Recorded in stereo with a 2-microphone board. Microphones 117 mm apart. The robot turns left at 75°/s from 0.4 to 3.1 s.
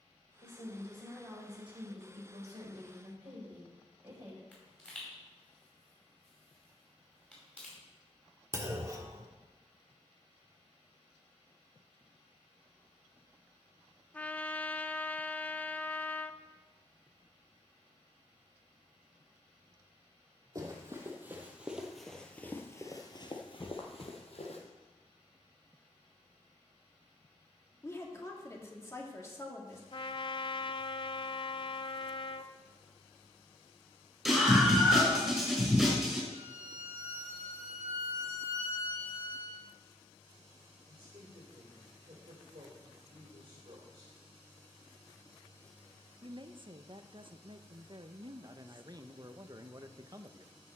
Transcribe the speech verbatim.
Listen, it does not always continue to equal a certain degree of rapidity. They take it. In Cypher's sullenness. You may say that doesn't make them very mean. Not in Irene. We're wondering what had become of you.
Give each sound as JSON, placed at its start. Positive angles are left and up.
{"t": 0.4, "sound": "a woman speaking", "azimuth_deg": 50, "distance_m": 5.5}
{"t": 4.5, "sound": "a pop", "side_deg": 10, "distance_m": 5.5}
{"t": 8.5, "sound": "a clunk", "side_deg": -30, "distance_m": 1.2}
{"t": 14.1, "sound": "a trumpet", "side_deg": 15, "distance_m": 0.5}
{"t": 20.6, "sound": "running footsteps", "side_deg": -25, "distance_m": 2.5}
{"t": 23.6, "sound": "a squeak", "side_deg": 10, "distance_m": 1.0}
{"t": 27.8, "sound": "a woman speaking", "side_deg": 25, "distance_m": 2.0}
{"t": 29.9, "sound": "a trumpet", "side_deg": 45, "distance_m": 0.5}
{"t": 34.2, "sound": "a scream", "side_deg": 0, "distance_m": 5.5}
{"t": 36.3, "sound": "a violin", "side_deg": 70, "distance_m": 2.0}
{"t": 40.9, "sound": "a woman speaking", "side_deg": -55, "distance_m": 3.0}
{"t": 46.2, "sound": "a woman speaking", "side_deg": -45, "distance_m": 0.6}
{"t": 48.4, "sound": "a man speaking", "side_deg": -35, "distance_m": 0.6}